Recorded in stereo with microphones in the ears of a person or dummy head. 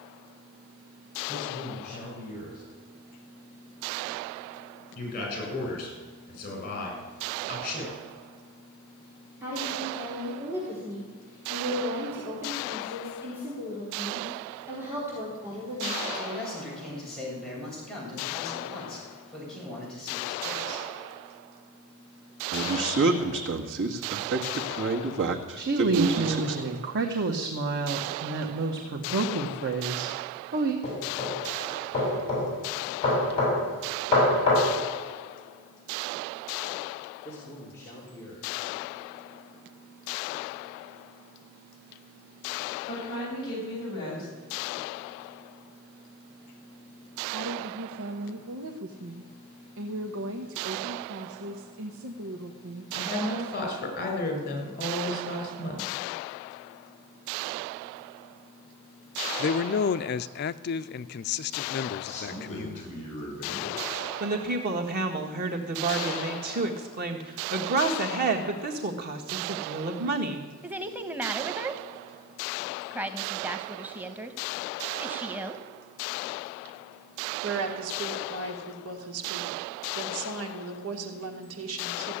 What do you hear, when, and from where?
1.3 s a man speaking: 45° left (ahead or behind), 7 m
5.0 s a man speaking: 50° left (ahead or behind), 7.5 m
9.4 s a woman speaking: 15° right (ahead or behind), 4 m
16.1 s a man speaking: 5° left (ahead or behind), 7.5 m
22.5 s a man speaking: 65° right (ahead or behind), 1.9 m
25.6 s a woman speaking: 55° right (ahead or behind), 1.5 m
30.8 s knocking: 30° left (ahead or behind), 8 m
37.2 s a man speaking: 15° left (ahead or behind), 3.5 m
42.9 s a woman speaking: 25° left (ahead or behind), 9 m
47.3 s a woman speaking: 75° right (ahead or behind), 1.4 m
52.9 s a woman speaking: 50° left (ahead or behind), 5.5 m
59.4 s a man speaking: 55° left (ahead or behind), 0.5 m
62.0 s a man speaking: 40° left (ahead or behind), 5 m
64.2 s a woman speaking: 45° right (ahead or behind), 1.7 m
70.6 s a woman speaking: 5° right (ahead or behind), 1.1 m
77.4 s a woman speaking: 80° right, 2.5 m